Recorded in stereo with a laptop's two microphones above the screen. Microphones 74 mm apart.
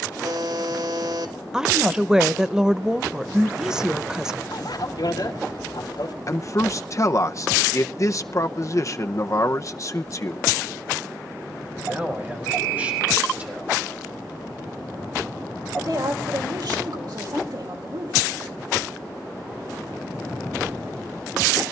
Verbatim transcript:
I'm not aware that Lord Warburton is your cousin. And first tell us if this proposition of ours suits you. Now I have a wish to tell.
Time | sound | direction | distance
0.2 | a buzzer | 80° right | 2.5 m
1.5 | a woman speaking | 10° right (ahead or behind) | 0.9 m
4.5 | a bicycle bell | 70° left (ahead or behind) | 2 m
6.3 | a man speaking | 45° left (ahead or behind) | 0.7 m
11.8 | a man speaking | 25° right (ahead or behind) | 4.5 m
15.8 | a woman speaking | 70° right (ahead or behind) | 3 m